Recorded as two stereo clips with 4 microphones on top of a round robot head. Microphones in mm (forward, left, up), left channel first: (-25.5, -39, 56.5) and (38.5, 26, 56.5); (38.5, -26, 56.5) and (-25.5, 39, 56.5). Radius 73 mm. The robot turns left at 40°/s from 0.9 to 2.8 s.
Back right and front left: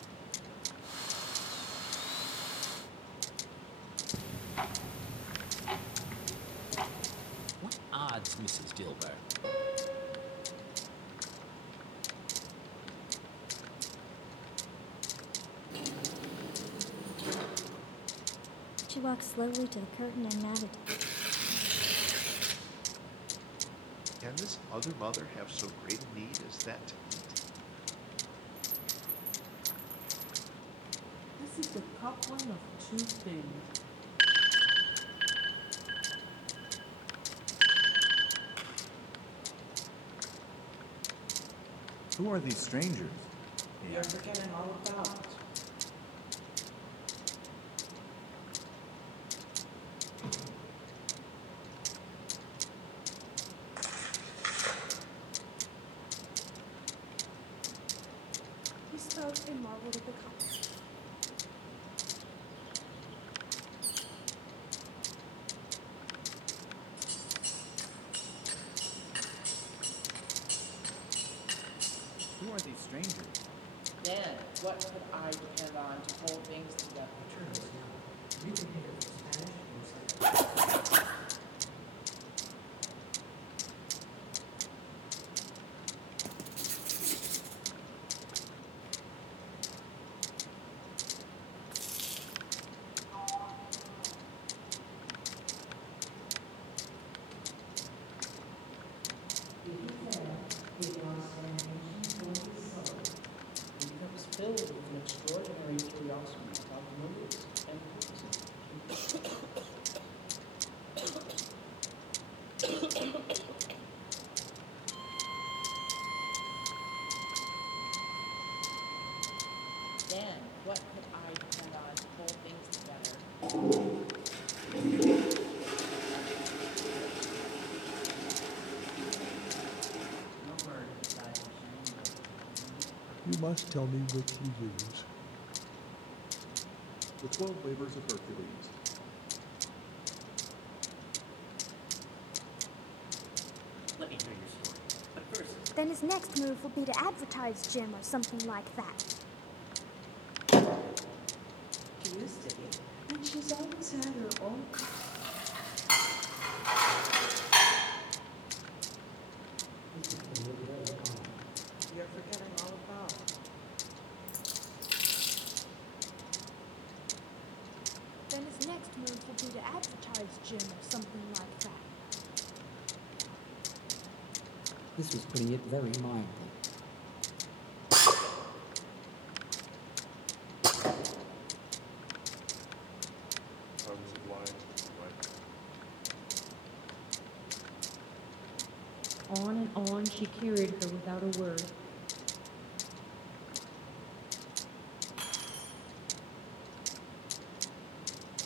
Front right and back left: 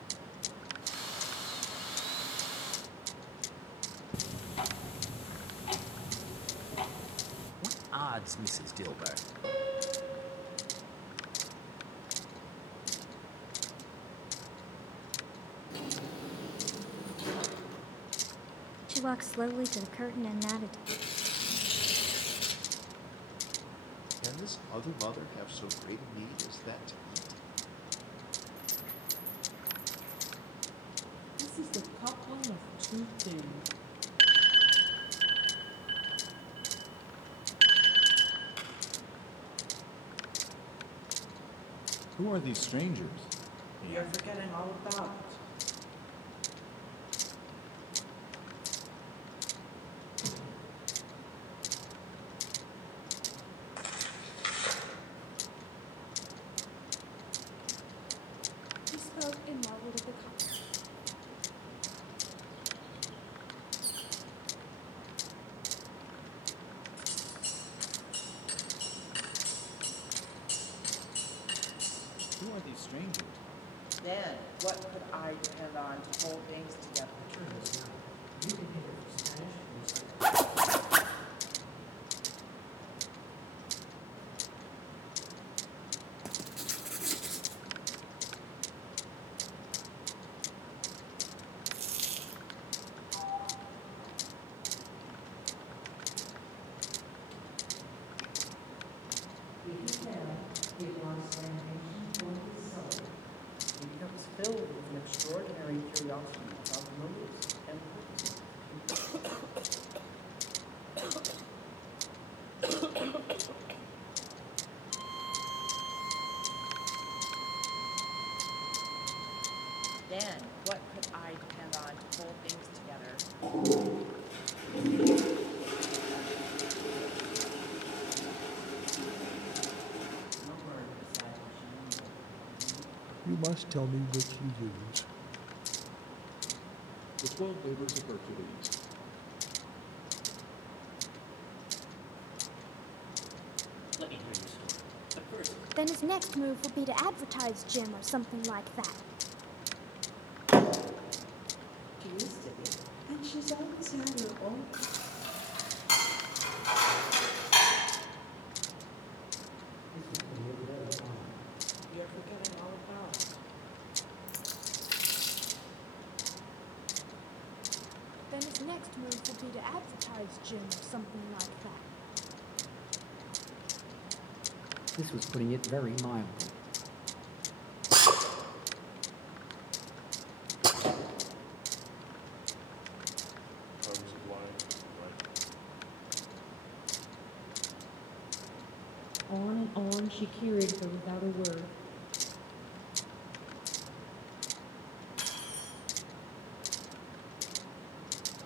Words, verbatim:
What odds, Missus Dilber? She walks slowly to the curtain and meditates. Can this other mother have so great a need as that? This is the coupling of two things. Who are these strangers? You're forgetting all about it. In marvel at the couple. Who are these strangers? Then, what could I depend on to hold things together? Sure, you can hear it in Spanish. Becomes filled with an extraordinary curiosity about motives and purposes. Then, what could I depend on to hold things together? You must tell me which you use. The twelve labors of Hercules. Let me hear your story. But first... Then his next move will be to advertise Jim or something like that. He used to be. And she's always had her own... You're forgetting all about it. Then his next move will be to advertise Jim or something like that. This was putting it very mildly. Tons of wine, right? On and on she carried her without a word.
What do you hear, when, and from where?
4.1 s ticking: 55° right, 1.6 m
7.6 s a man speaking: 75° left, 0.8 m
9.4 s a piano: 90° left, 1.7 m
15.7 s a drawer: straight ahead, 6 m
18.9 s a woman speaking: 145° right, 0.5 m
20.9 s tearing paper: 30° right, 1.7 m
24.2 s a man speaking: 35° right, 1.1 m
28.6 s a rattle: 40° left, 6 m
31.4 s a woman speaking: 120° left, 1.7 m
34.2 s an alarm: 125° left, 3 m
38.6 s a clap: 20° right, 6.5 m
42.2 s a man speaking: 75° right, 1.0 m
43.9 s a woman speaking: 20° left, 3.5 m
50.2 s a thud: 55° right, 4 m
53.8 s tearing paper: 15° right, 4 m
58.9 s a woman speaking: 10° right, 1.5 m
60.4 s a bird: 55° left, 4 m
67.0 s scissors: 30° right, 6.5 m
72.4 s a man speaking: 25° right, 0.8 m
74.0 s a woman speaking: 15° left, 2.5 m
77.2 s a man speaking: 20° right, 10 m
80.2 s a zipper: 45° left, 1.3 m
86.2 s writing: 50° left, 0.9 m
91.7 s a dropped coin: 135° left, 0.6 m
93.1 s a sliding door: 50° right, 2.5 m
99.6 s a woman speaking: 20° left, 9.5 m
103.8 s a woman speaking: 115° right, 2 m
108.9 s a cough: 65° left, 2.0 m
114.9 s a violin: 50° left, 2.5 m
120.1 s a woman speaking: 135° right, 1.1 m
123.4 s a toilet flushing: 40° right, 5 m
130.4 s a man speaking: 30° right, 7 m
133.2 s a man speaking: straight behind, 0.5 m
137.2 s a man speaking: 75° right, 0.9 m
144.0 s a man speaking: 25° right, 3 m
145.8 s a woman speaking: 175° left, 0.5 m
150.5 s a door slam: 155° right, 1.0 m
152.0 s a woman speaking: 35° right, 3.5 m
154.7 s dishes clattering: 60° right, 8.5 m
159.9 s a man speaking: straight ahead, 4.5 m
161.9 s a woman speaking: 75° right, 2 m
164.3 s a splash: 100° right, 1.6 m
168.3 s a woman speaking: 90° left, 0.8 m
175.0 s a man speaking: 120° right, 0.9 m
177.9 s a drill: 90° left, 2 m
180.8 s a door slam: 105° left, 2.5 m
183.8 s a man speaking: 100° left, 2.5 m
189.3 s a woman speaking: 35° right, 1.0 m
195.2 s cutlery clinking: 30° right, 6.5 m